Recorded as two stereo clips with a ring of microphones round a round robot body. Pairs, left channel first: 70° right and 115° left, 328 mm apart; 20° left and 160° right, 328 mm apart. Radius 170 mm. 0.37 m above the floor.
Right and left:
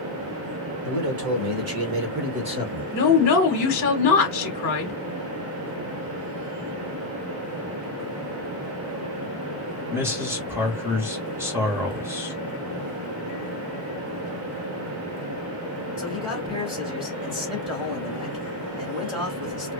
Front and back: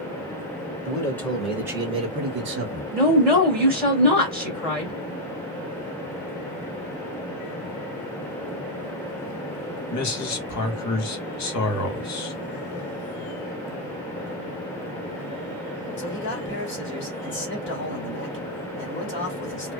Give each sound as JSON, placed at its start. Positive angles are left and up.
{"t": 0.8, "sound": "a man speaking", "azimuth_deg": 100, "distance_m": 1.4}
{"t": 2.9, "sound": "a woman speaking", "azimuth_deg": -60, "distance_m": 1.2}
{"t": 9.9, "sound": "a man speaking", "azimuth_deg": 30, "distance_m": 1.2}
{"t": 16.0, "sound": "a man speaking", "azimuth_deg": 50, "distance_m": 1.7}